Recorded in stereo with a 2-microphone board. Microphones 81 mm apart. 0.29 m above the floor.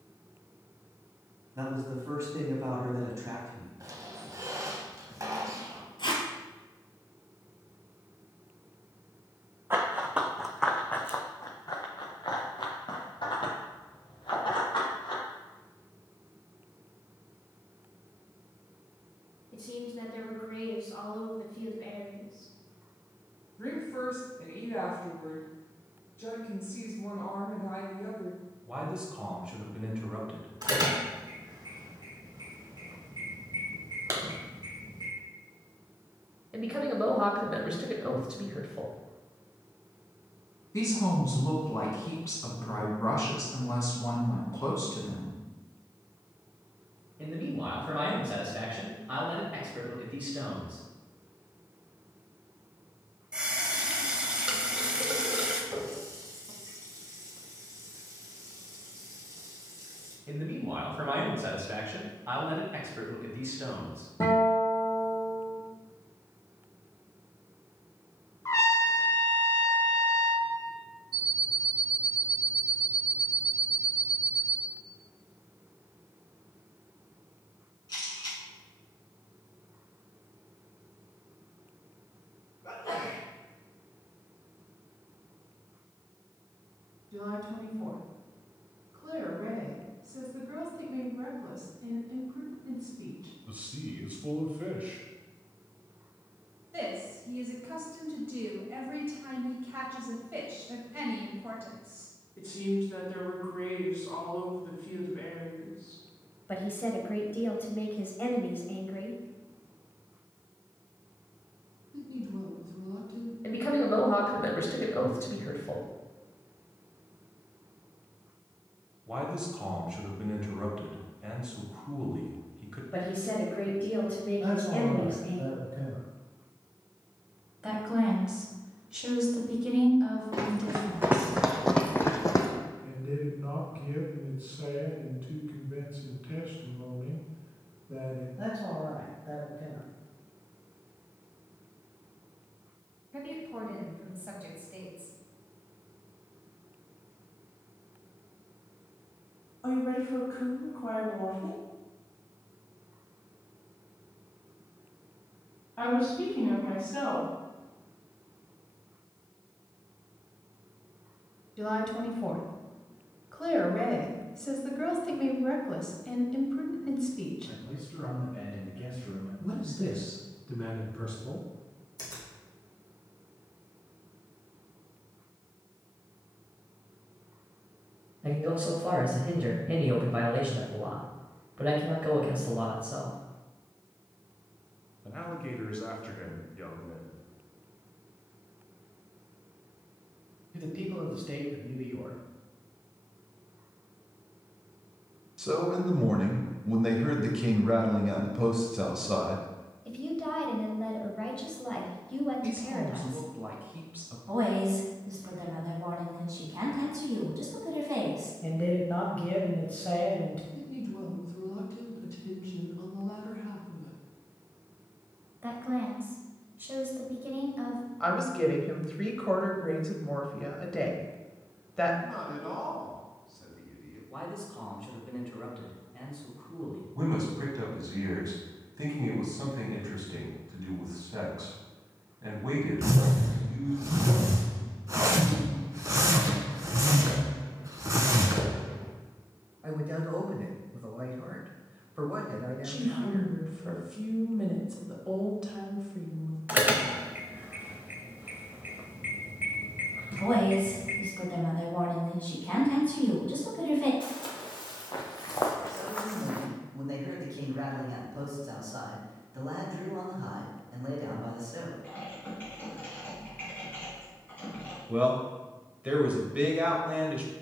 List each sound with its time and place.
1.6 s a man speaking: 40° right (ahead or behind), 1.9 m
3.8 s a squeak: 45° right (ahead or behind), 1.0 m
6.0 s tape being pulled: 75° left (ahead or behind), 1.1 m
9.7 s running footsteps: 30° right (ahead or behind), 1.0 m; by 15.1 s 85° left, 3 m
19.5 s a woman speaking: 60° left (ahead or behind), 3 m
23.6 s a woman speaking: 30° left (ahead or behind), 1.6 m
28.7 s a man speaking: 10° right (ahead or behind), 1.4 m
30.6 s an alarm: 60° right (ahead or behind), 3 m
34.1 s a clap: 35° right (ahead or behind), 1.1 m
36.5 s a woman speaking: 10° right (ahead or behind), 0.9 m
40.7 s a woman speaking: 45° left (ahead or behind), 2 m
47.2 s a man speaking: 20° right (ahead or behind), 1.6 m
53.3 s a running tap: 10° right (ahead or behind), 0.9 m
55.7 s a running tap: 45° right (ahead or behind), 1.5 m
60.3 s a man speaking: 30° right (ahead or behind), 1.6 m
64.2 s a guitar: 40° left (ahead or behind), 2 m
68.5 s a trumpet: 40° left (ahead or behind), 0.5 m
71.1 s an alarm clock: 65° right (ahead or behind), 0.7 m
77.9 s a camera shutter: 65° left (ahead or behind), 3 m
82.6 s a sneeze: 50° left (ahead or behind), 2.5 m
87.1 s a woman speaking: 55° right (ahead or behind), 2.5 m
93.5 s a man speaking: 20° right (ahead or behind), 1.0 m
96.7 s a woman speaking: 30° right (ahead or behind), 1.1 m
102.4 s a woman speaking: 35° left (ahead or behind), 3 m
106.5 s a woman speaking: 25° left (ahead or behind), 1.1 m
111.9 s a woman speaking: 60° right (ahead or behind), 2.5 m
113.4 s a woman speaking: 35° left (ahead or behind), 1.1 m
119.1 s a man speaking: 10° right (ahead or behind), 1.3 m
122.9 s a woman speaking: 25° left (ahead or behind), 1.2 m
124.4 s a man speaking: 45° right (ahead or behind), 2.5 m
127.6 s a woman speaking: 10° right (ahead or behind), 1.6 m
130.3 s running footsteps: 40° right (ahead or behind), 1.4 m; by 132.5 s 55° left (ahead or behind), 0.8 m
132.8 s a man speaking: 20° right (ahead or behind), 3 m
138.4 s a man speaking: 20° right (ahead or behind), 1.8 m
143.1 s a woman speaking: 20° right (ahead or behind), 1.7 m
149.6 s a woman speaking: 40° left (ahead or behind), 1.3 m
155.8 s a woman speaking: 20° left (ahead or behind), 1.9 m
161.6 s a woman speaking: 10° left (ahead or behind), 1.2 m
167.4 s a man speaking: 15° left (ahead or behind), 2.5 m
169.4 s a man speaking: 15° left (ahead or behind), 2.5 m
172.0 s a finger snap: 55° left (ahead or behind), 2.5 m
178.2 s a man speaking: 20° right (ahead or behind), 1.0 m
185.0 s a man speaking: 15° left (ahead or behind), 1.1 m
190.5 s a man speaking: 15° right (ahead or behind), 1.4 m
195.4 s a man speaking: 5° right (ahead or behind), 0.9 m
199.8 s a woman speaking: 10° left (ahead or behind), 1.1 m
202.4 s a woman speaking: 25° right (ahead or behind), 1.1 m
204.3 s a woman speaking: 45° right (ahead or behind), 1.7 m
208.4 s a man speaking: 20° left (ahead or behind), 1.2 m
210.5 s a woman speaking: 40° left (ahead or behind), 2.5 m
215.4 s a woman speaking: 25° right (ahead or behind), 1.0 m
218.0 s a woman speaking: 10° left (ahead or behind), 1.0 m
222.0 s a man speaking: 5° left (ahead or behind), 1.7 m
224.1 s a man speaking: 10° left (ahead or behind), 1.5 m
226.9 s a man speaking: 50° right (ahead or behind), 1.8 m
232.8 s a whoosh: 45° right (ahead or behind), 0.9 m
239.6 s a man speaking: 20° right (ahead or behind), 1.1 m
242.6 s a woman speaking: 5° right (ahead or behind), 1.4 m
246.5 s an alarm: 25° right (ahead or behind), 0.9 m
250.2 s a woman speaking: 20° left (ahead or behind), 3 m
254.0 s footsteps: 75° left (ahead or behind), 2.5 m; by 256.5 s 25° right (ahead or behind), 0.8 m
255.7 s a man speaking: 50° right (ahead or behind), 2 m
261.8 s typing on a keyboard: 20° left (ahead or behind), 2.5 m
264.9 s a man speaking: 20° right (ahead or behind), 1.1 m